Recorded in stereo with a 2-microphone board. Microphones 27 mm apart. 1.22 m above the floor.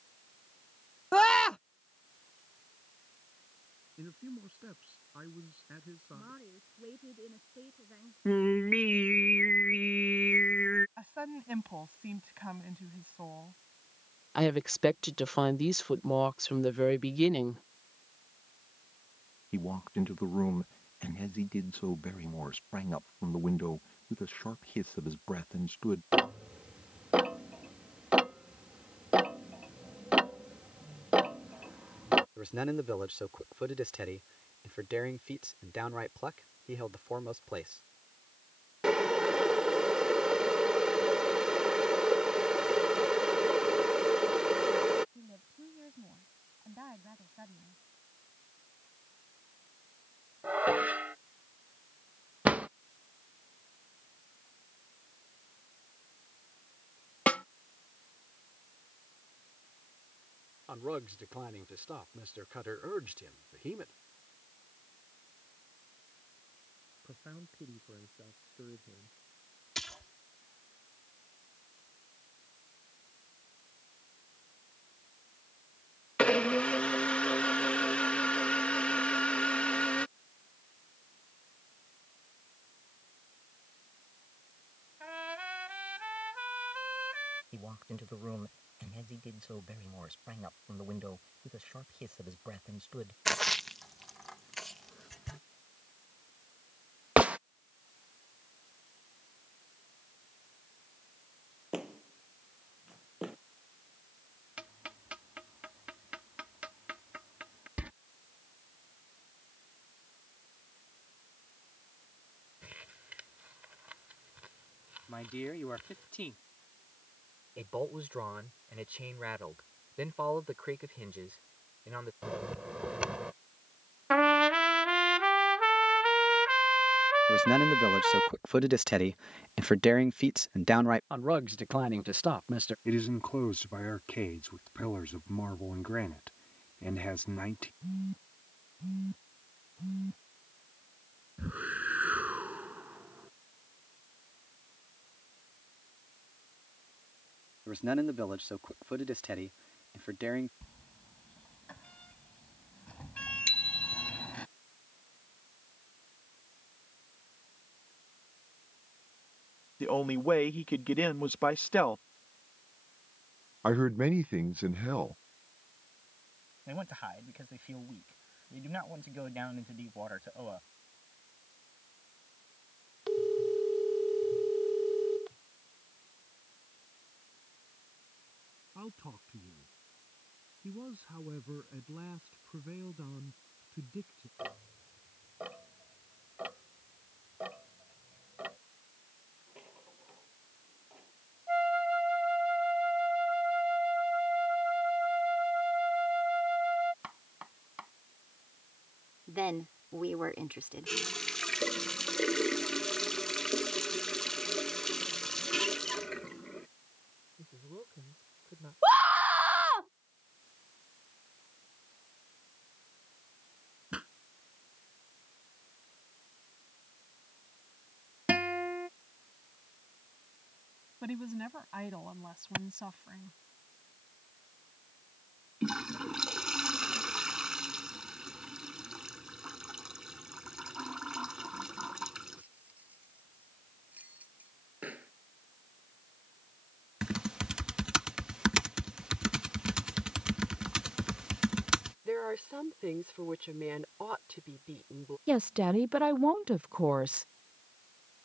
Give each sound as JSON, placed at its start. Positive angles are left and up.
{"t": 1.1, "sound": "a scream", "side_deg": 30}
{"t": 4.0, "sound": "a man speaking", "side_deg": -65}
{"t": 6.1, "sound": "a woman speaking", "side_deg": -50}
{"t": 8.2, "sound": "singing", "side_deg": 65}
{"t": 11.0, "sound": "a woman speaking", "side_deg": -80}
{"t": 14.3, "sound": "a woman speaking", "side_deg": 10}
{"t": 19.5, "sound": "a man speaking", "side_deg": 75}
{"t": 26.1, "sound": "ticking", "side_deg": -45}
{"t": 32.4, "sound": "a man speaking", "side_deg": -50}
{"t": 38.8, "sound": "boiling", "side_deg": -30}
{"t": 45.1, "sound": "a woman speaking", "side_deg": -60}
{"t": 50.4, "sound": "dishes clattering", "side_deg": -85}
{"t": 52.5, "sound": "a drawer", "side_deg": -65}
{"t": 57.3, "sound": "a snare drum", "side_deg": 65}
{"t": 60.7, "sound": "a man speaking", "side_deg": -85}
{"t": 67.0, "sound": "a man speaking", "side_deg": -70}
{"t": 69.8, "sound": "a splash", "side_deg": 10}
{"t": 76.2, "sound": "a blender", "side_deg": 55}
{"t": 85.0, "sound": "a trumpet", "side_deg": -70}
{"t": 87.5, "sound": "a man speaking", "side_deg": -35}
{"t": 93.2, "sound": "a splash", "side_deg": 10}
{"t": 97.2, "sound": "a gunshot", "side_deg": -60}
{"t": 101.7, "sound": "footsteps", "side_deg": -25}
{"t": 104.6, "sound": "ticking", "side_deg": -55}
{"t": 107.8, "sound": "a door slam", "side_deg": -70}
{"t": 112.6, "sound": "crumpling", "side_deg": -65}
{"t": 115.1, "sound": "a man speaking", "side_deg": 65}
{"t": 117.6, "sound": "a man speaking", "side_deg": -65}
{"t": 122.2, "sound": "a bell", "side_deg": -45}
{"t": 124.1, "sound": "a trumpet", "side_deg": -40}
{"t": 127.3, "sound": "a man speaking", "side_deg": -30}
{"t": 131.1, "sound": "a man speaking", "side_deg": -65}
{"t": 132.8, "sound": "a man speaking", "side_deg": 70}
{"t": 137.8, "sound": "a phone buzzing", "side_deg": -50}
{"t": 141.4, "sound": "a whoosh", "side_deg": -70}
{"t": 147.7, "sound": "a man speaking", "side_deg": -70}
{"t": 150.6, "sound": "a sliding door", "side_deg": 60}
{"t": 153.5, "sound": "a bicycle bell", "side_deg": 45}
{"t": 159.8, "sound": "a man speaking", "side_deg": 85}
{"t": 163.6, "sound": "a man speaking", "side_deg": -70}
{"t": 166.7, "sound": "a man speaking", "side_deg": -90}
{"t": 173.1, "sound": "a phone ringing", "side_deg": 5}
{"t": 178.8, "sound": "a man speaking", "side_deg": -80}
{"t": 184.4, "sound": "ticking", "side_deg": -80}
{"t": 189.5, "sound": "a rattle", "side_deg": -40}
{"t": 191.5, "sound": "a flute", "side_deg": -50}
{"t": 197.0, "sound": "knocking", "side_deg": -50}
{"t": 199.3, "sound": "a woman speaking", "side_deg": -85}
{"t": 200.9, "sound": "a running tap", "side_deg": 20}
{"t": 207.4, "sound": "a woman speaking", "side_deg": -80}
{"t": 208.8, "sound": "a scream", "side_deg": -85}
{"t": 213.9, "sound": "a pop", "side_deg": -50}
{"t": 218.3, "sound": "a guitar", "side_deg": -75}
{"t": 221.0, "sound": "a woman speaking", "side_deg": -40}
{"t": 222.6, "sound": "a clap", "side_deg": -65}
{"t": 225.6, "sound": "a toilet flushing", "side_deg": -25}
{"t": 232.4, "sound": "keys jangling", "side_deg": -85}
{"t": 234.8, "sound": "a pop", "side_deg": -75}
{"t": 237.0, "sound": "typing on a keyboard", "side_deg": -30}
{"t": 242.1, "sound": "a woman speaking", "side_deg": -55}
{"t": 245.3, "sound": "a woman speaking", "side_deg": -55}